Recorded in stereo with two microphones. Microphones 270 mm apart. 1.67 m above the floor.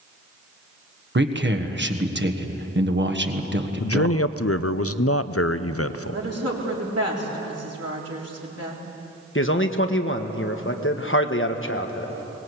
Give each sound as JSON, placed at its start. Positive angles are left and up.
{"t": 1.1, "sound": "a man speaking", "side_deg": -40, "distance_m": 1.4}
{"t": 3.8, "sound": "a man speaking", "side_deg": 55, "distance_m": 0.6}
{"t": 6.1, "sound": "a woman speaking", "side_deg": -60, "distance_m": 4.0}
{"t": 9.3, "sound": "a man speaking", "side_deg": 45, "distance_m": 1.4}